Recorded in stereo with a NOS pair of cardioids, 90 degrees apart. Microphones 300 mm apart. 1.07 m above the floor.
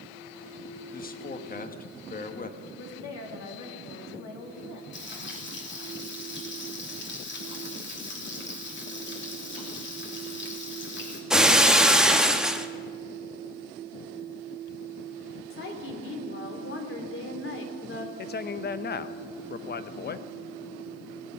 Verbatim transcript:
This forecast will bear wet. It was there that I recognized my old friend. Psyche, meanwhile, wandered day and night. The... It's hanging there now, replied the boy.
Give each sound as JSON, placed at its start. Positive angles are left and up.
{"t": 0.9, "sound": "a man speaking", "azimuth_deg": 30, "distance_m": 1.4}
{"t": 2.6, "sound": "a woman speaking", "azimuth_deg": 65, "distance_m": 2.5}
{"t": 4.9, "sound": "frying", "azimuth_deg": 40, "distance_m": 3.0}
{"t": 11.3, "sound": "breaking glass", "azimuth_deg": 0, "distance_m": 0.9}
{"t": 15.5, "sound": "a woman speaking", "azimuth_deg": 45, "distance_m": 3.0}
{"t": 18.2, "sound": "a man speaking", "azimuth_deg": 35, "distance_m": 0.8}